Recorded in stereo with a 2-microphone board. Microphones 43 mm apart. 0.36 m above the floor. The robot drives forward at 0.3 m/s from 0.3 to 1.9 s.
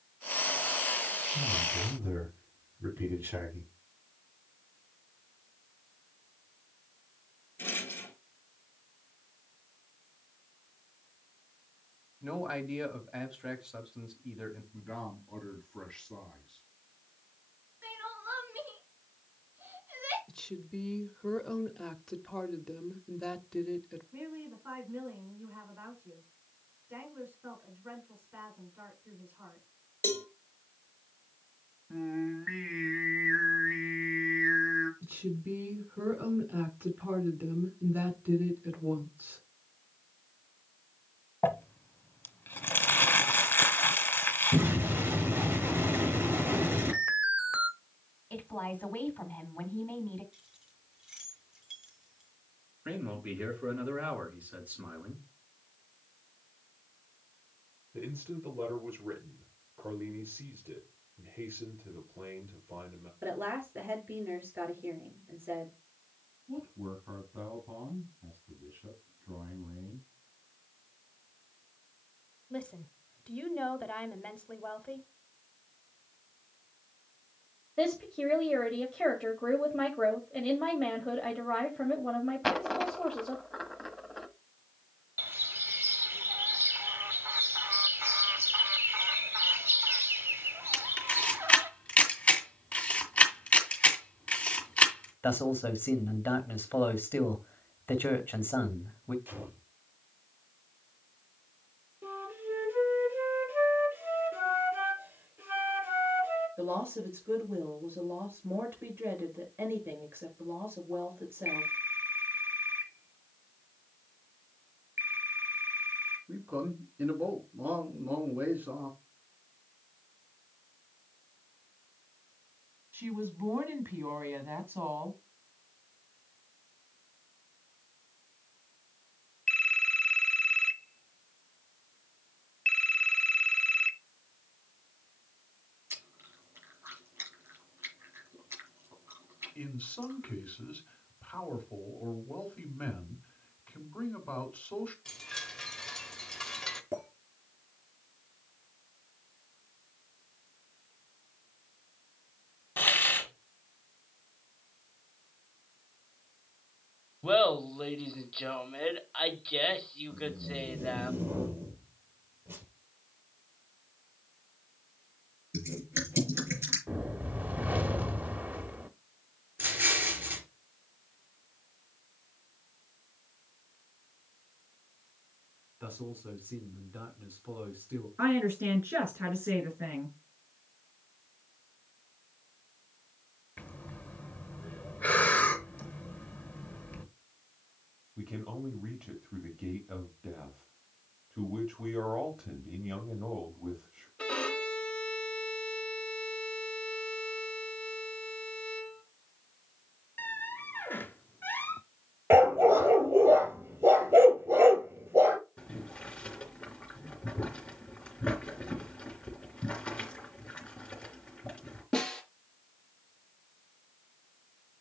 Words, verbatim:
Oh, brother, repeated Shaggy. No idea of abstract substance either. In Madame uttered fresh sighs. They don't love me. It should be her own act that parted them, and that did it at merely the five million you have about you. Danglars felt a dreadful spasm dart through his heart. It should be her own act that parted them, and that did it at once. It flies away from him when he may need it. Rain won't be here for another hour, he said, smiling. The instant the letter was written, Carlini seized it and hastened to the plane to find a message. But at last the head bee nurse got a hearing and said, "What work art thou upon?" asked the bishop, drawing rein. "Listen, do you know that I am immensely wealthy?" This peculiarity of character grew with my growth, and in my manhood I derived from it one of my principal sources of... Thus also sin and darkness follow still the church and sun, which... The loss of its goodwill was a loss more to be dreaded than anything except the loss of wealth itself. We've come in a boat, long, long ways off. She was born in Peoria, that's all. In some cases, powerful or wealthy men can bring about social... Well, ladies and gentlemen, I guess you could say that... Thus also sin and darkness follow still. I understand just how to say the thing. We can only reach it through the gate of death, to which we are all tending, young and old, with...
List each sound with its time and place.
1.3 s a man speaking: 80° right, 6 m
7.6 s a rattle: 60° left (ahead or behind), 1.4 m
12.2 s a man speaking: 20° right (ahead or behind), 2.5 m
14.7 s a man speaking: 10° left (ahead or behind), 4 m
17.8 s crying: 60° right (ahead or behind), 3.5 m
20.3 s a woman speaking: 15° left (ahead or behind), 1.1 m
24.1 s a woman speaking: 60° right (ahead or behind), 4.5 m
30.0 s a cowbell: 55° left (ahead or behind), 2 m
31.9 s singing: 10° right (ahead or behind), 1.6 m
35.0 s a woman speaking: 60° right (ahead or behind), 3.5 m
41.4 s crumpling: 60° left (ahead or behind), 0.9 m
44.5 s an explosion: 70° right (ahead or behind), 5 m
46.9 s an alarm: 30° right (ahead or behind), 1.9 m
48.3 s a woman speaking: 45° left (ahead or behind), 2.5 m
50.3 s keys jangling: 20° right (ahead or behind), 4 m
52.9 s a man speaking: 45° right (ahead or behind), 4.5 m
57.9 s a man speaking: 65° right (ahead or behind), 5.5 m
63.2 s a woman speaking: 60° right (ahead or behind), 5.5 m
66.5 s a man speaking: 75° right (ahead or behind), 4.5 m
72.5 s a woman speaking: 35° left (ahead or behind), 1.1 m
77.8 s a woman speaking: 15° left (ahead or behind), 1.7 m
82.4 s a dropped coin: centre (ahead or behind), 0.9 m
85.2 s a bird: 70° right (ahead or behind), 0.7 m
90.7 s a camera shutter: 30° left (ahead or behind), 2.5 m
95.2 s a man speaking: 55° left (ahead or behind), 1.7 m
99.2 s a gunshot: 55° right (ahead or behind), 5.5 m
102.0 s a flute: 60° right (ahead or behind), 4 m
106.6 s a woman speaking: 70° right (ahead or behind), 6 m
111.5 s a phone ringing: 70° right (ahead or behind), 4 m
116.3 s a man speaking: 50° right (ahead or behind), 4.5 m
122.9 s a woman speaking: 60° right (ahead or behind), 3 m
129.5 s a phone ringing: 15° left (ahead or behind), 1.0 m
135.9 s chewing: 80° right, 5 m
139.6 s a man speaking: 35° left (ahead or behind), 2.5 m
145.1 s a chime: 15° left (ahead or behind), 1.6 m
146.9 s a clink: 85° right, 5.5 m
152.8 s a hiss: 55° left (ahead or behind), 1.3 m
157.2 s laughter: 20° left (ahead or behind), 1.7 m
160.1 s tape being pulled: 70° right (ahead or behind), 3.5 m
165.5 s typing on a keyboard: 80° right, 5.5 m
166.9 s a whoosh: 45° right (ahead or behind), 0.7 m
169.6 s an explosion: 55° right (ahead or behind), 3.5 m
175.8 s a man speaking: 55° right (ahead or behind), 4 m
178.2 s a woman speaking: 80° right, 5.5 m
183.6 s breathing: 40° left (ahead or behind), 1.4 m
188.2 s a man speaking: 20° right (ahead or behind), 1.8 m
194.2 s a violin: 25° left (ahead or behind), 1.0 m
200.2 s a squeak: 50° left (ahead or behind), 0.6 m
202.3 s a dog barking: 85° right, 2.5 m
205.6 s boiling: 25° left (ahead or behind), 3 m
211.9 s a snare drum: 15° left (ahead or behind), 3 m